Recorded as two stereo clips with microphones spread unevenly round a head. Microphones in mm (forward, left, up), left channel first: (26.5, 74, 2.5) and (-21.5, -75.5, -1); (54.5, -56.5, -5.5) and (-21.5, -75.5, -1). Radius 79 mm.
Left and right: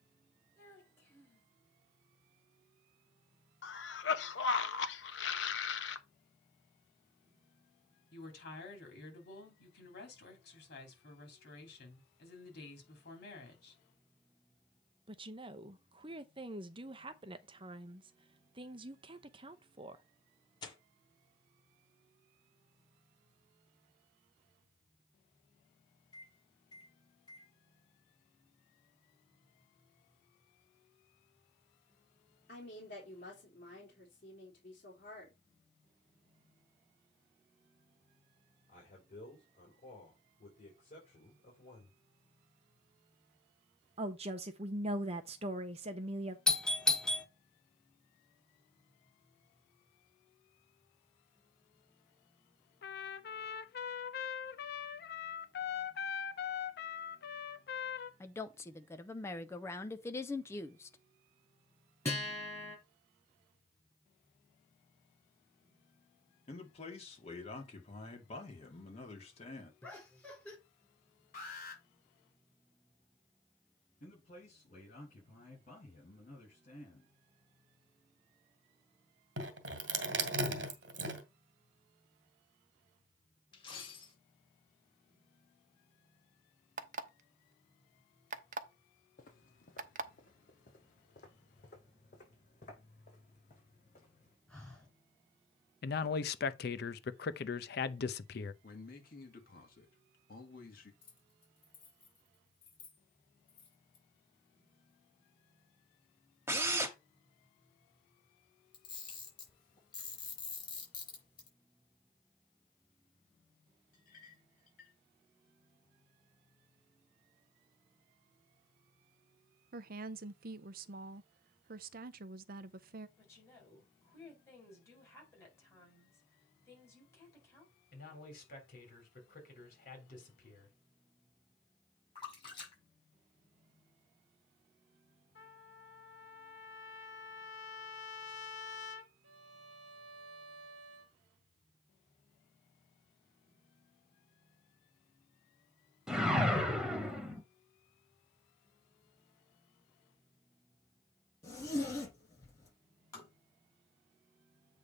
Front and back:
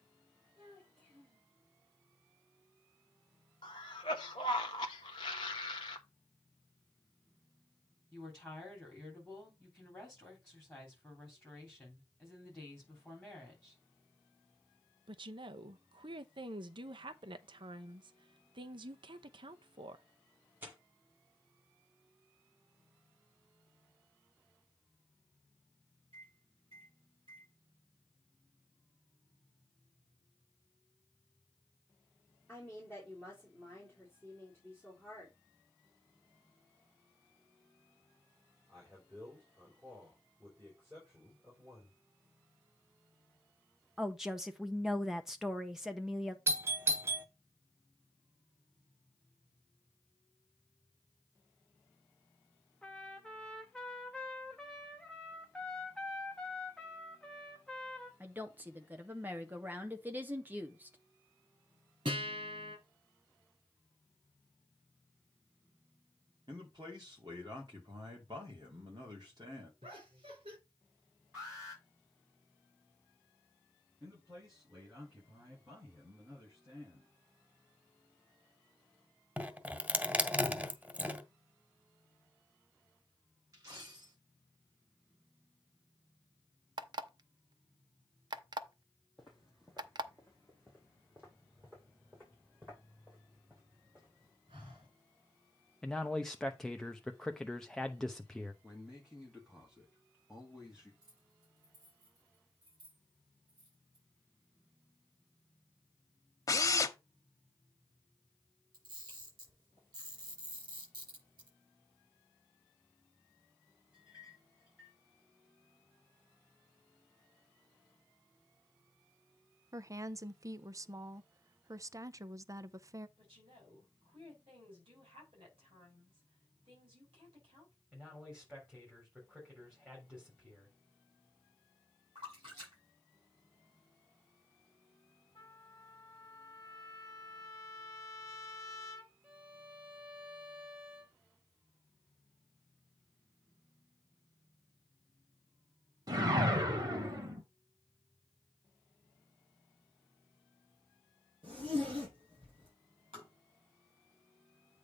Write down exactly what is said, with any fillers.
You were tired or irritable? You can rest or exercise for restoration, as in the days before marriage. But you know, queer things do happen at times, things you can't account for. I mean that you mustn't mind her seeming to be so hard. I have built on all, with the exception of one. Oh, Joseph, we know that story, said Amelia. I don't see the good of a merry-go-round if it isn't used. In the place laid occupied by him another stand. In the place laid occupied by him another stand. And not only spectators, but cricketers had disappeared. When making a deposit, always... Re- Her hands and feet were small. Her stature was that of a fair... But you know, queer things do happen at times. Things you can't account for. And not only spectators, but cricketers had disappeared.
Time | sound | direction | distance
0.6 | a child speaking | 145° left | 5 m
3.6 | a cough | 65° left | 1.0 m
8.1 | a woman speaking | 105° left | 3 m
15.1 | a woman speaking | 165° right | 0.7 m
20.6 | tearing paper | 130° left | 1.4 m
26.1 | a microwave | 140° left | 2.5 m
32.5 | a woman speaking | 115° left | 3 m
38.7 | a man speaking | 120° left | 4 m
44.0 | a woman speaking | 80° right | 0.7 m
46.5 | a doorbell | 160° left | 0.6 m
52.8 | a trumpet | 100° left | 0.7 m
58.2 | a woman speaking | 135° left | 0.7 m
62.0 | a guitar | 150° left | 4 m
66.5 | a man speaking | 130° left | 2 m
69.8 | laughter | 150° left | 4 m
71.3 | an alarm | 115° left | 4 m
74.0 | a man speaking | 115° left | 5 m
79.4 | dripping | 95° right | 1.7 m
83.5 | a dropped coin | 130° left | 1.7 m
86.8 | an alarm clock | 145° right | 0.7 m
89.2 | footsteps | 105° left | 2 m
94.5 | breathing | 160° left | 3 m
95.8 | a man speaking | 100° left | 0.7 m
98.6 | a man speaking | 110° left | 2.0 m
101.0 | keys jangling | 130° left | 3.5 m
106.5 | a drill | 30° right | 1.2 m
108.7 | a camera shutter | 135° left | 4.5 m
113.9 | a clink | 115° left | 5 m
119.7 | a woman speaking | 120° right | 0.5 m
123.2 | a woman speaking | 150° left | 4 m
127.9 | a man speaking | 110° left | 3.5 m
132.2 | a splash | 135° left | 5.5 m
135.3 | a trumpet | 75° left | 1.6 m
139.2 | a violin | 100° right | 1.4 m
146.1 | a whoosh | 165° left | 1.2 m
151.4 | a zipper | 145° left | 6.5 m
153.1 | tapping | 145° left | 5.5 m